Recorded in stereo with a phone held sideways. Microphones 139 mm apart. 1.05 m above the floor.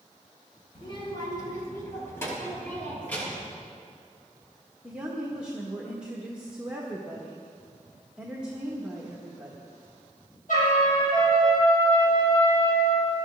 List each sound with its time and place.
0.8 s a child speaking: 40° left (ahead or behind), 3.5 m; by 3.5 s 10° left (ahead or behind), 7 m
4.8 s a woman speaking: 5° right (ahead or behind), 1.5 m
10.5 s a trumpet: 75° left (ahead or behind), 6 m